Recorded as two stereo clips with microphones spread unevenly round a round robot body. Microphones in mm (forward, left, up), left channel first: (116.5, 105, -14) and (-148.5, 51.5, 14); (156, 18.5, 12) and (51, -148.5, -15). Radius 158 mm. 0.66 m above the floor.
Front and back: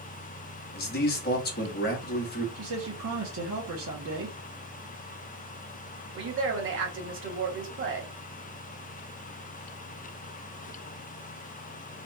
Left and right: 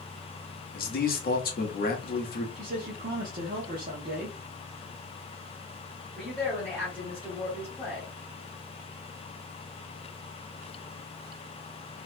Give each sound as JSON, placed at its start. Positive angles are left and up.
{"t": 0.7, "sound": "a man speaking", "azimuth_deg": 35, "distance_m": 1.2}
{"t": 2.5, "sound": "a man speaking", "azimuth_deg": -140, "distance_m": 0.9}
{"t": 6.2, "sound": "a woman speaking", "azimuth_deg": 145, "distance_m": 1.3}